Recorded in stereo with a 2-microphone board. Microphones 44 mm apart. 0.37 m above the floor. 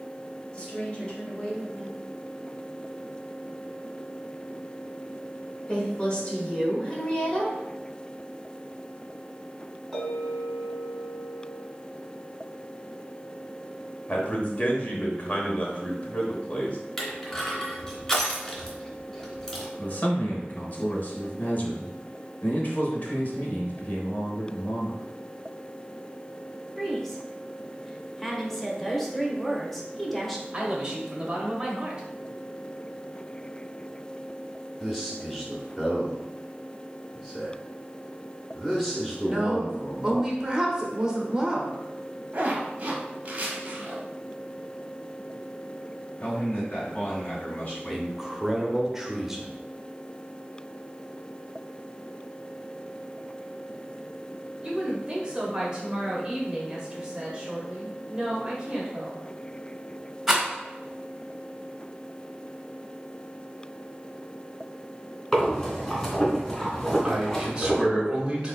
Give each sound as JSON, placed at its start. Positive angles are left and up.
{"t": 0.5, "sound": "a woman speaking", "side_deg": 25, "distance_m": 1.7}
{"t": 5.7, "sound": "a woman speaking", "side_deg": 25, "distance_m": 1.3}
{"t": 9.9, "sound": "a bell", "side_deg": 10, "distance_m": 2.5}
{"t": 14.1, "sound": "a man speaking", "side_deg": 35, "distance_m": 1.2}
{"t": 17.0, "sound": "crushing", "side_deg": 15, "distance_m": 2.0}
{"t": 19.8, "sound": "a man speaking", "side_deg": 45, "distance_m": 1.2}
{"t": 26.8, "sound": "a woman speaking", "side_deg": 5, "distance_m": 1.0}
{"t": 30.5, "sound": "a man speaking", "side_deg": -20, "distance_m": 1.2}
{"t": 34.8, "sound": "a man speaking", "side_deg": 5, "distance_m": 0.9}
{"t": 39.2, "sound": "a woman speaking", "side_deg": -20, "distance_m": 0.9}
{"t": 42.3, "sound": "a zipper", "side_deg": -30, "distance_m": 1.4}
{"t": 46.2, "sound": "a man speaking", "side_deg": 45, "distance_m": 2.5}
{"t": 47.9, "sound": "a man speaking", "side_deg": -10, "distance_m": 0.8}
{"t": 54.6, "sound": "a woman speaking", "side_deg": -20, "distance_m": 1.1}
{"t": 60.3, "sound": "a rattle", "side_deg": -5, "distance_m": 1.8}
{"t": 65.3, "sound": "breathing", "side_deg": 15, "distance_m": 2.0}
{"t": 67.0, "sound": "a man speaking", "side_deg": -25, "distance_m": 1.3}